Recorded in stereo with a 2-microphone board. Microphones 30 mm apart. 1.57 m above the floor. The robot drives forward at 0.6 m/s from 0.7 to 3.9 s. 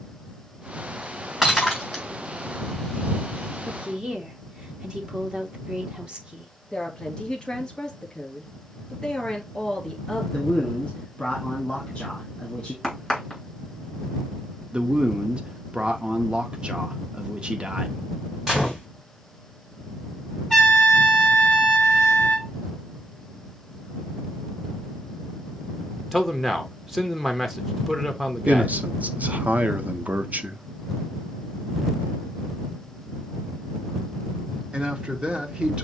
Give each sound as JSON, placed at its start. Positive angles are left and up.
{"t": 1.4, "sound": "breaking glass", "side_deg": -15, "distance_m": 3.0}
{"t": 3.7, "sound": "a woman speaking", "side_deg": -35, "distance_m": 1.0}
{"t": 6.7, "sound": "a woman speaking", "side_deg": 20, "distance_m": 2.0}
{"t": 10.3, "sound": "a man speaking", "side_deg": 20, "distance_m": 1.4}
{"t": 12.8, "sound": "a crack", "side_deg": 15, "distance_m": 3.0}
{"t": 14.7, "sound": "a man speaking", "side_deg": -35, "distance_m": 0.6}
{"t": 18.5, "sound": "a gunshot", "side_deg": -10, "distance_m": 2.5}
{"t": 20.5, "sound": "a trumpet", "side_deg": 10, "distance_m": 4.5}
{"t": 26.1, "sound": "a man speaking", "side_deg": -10, "distance_m": 0.6}
{"t": 28.5, "sound": "a man speaking", "side_deg": -65, "distance_m": 0.6}
{"t": 34.7, "sound": "a man speaking", "side_deg": -35, "distance_m": 1.0}